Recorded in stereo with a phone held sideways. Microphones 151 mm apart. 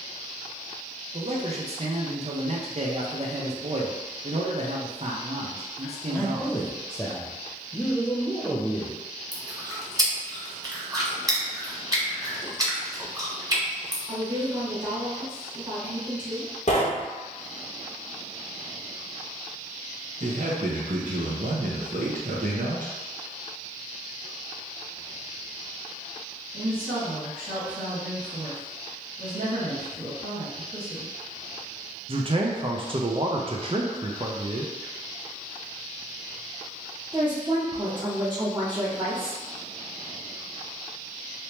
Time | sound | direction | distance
1.1 | a man speaking | 45° right (ahead or behind) | 0.7 m
6.1 | a man speaking | 5° left (ahead or behind) | 0.7 m
9.3 | chewing | 25° right (ahead or behind) | 1.4 m
14.1 | a woman speaking | 55° right (ahead or behind) | 1.8 m
16.7 | knocking | 55° left (ahead or behind) | 0.6 m
20.2 | a man speaking | 60° right (ahead or behind) | 1.1 m
26.5 | a woman speaking | 75° right (ahead or behind) | 1.8 m
32.1 | a man speaking | 40° right (ahead or behind) | 0.6 m
37.1 | a woman speaking | 25° right (ahead or behind) | 0.7 m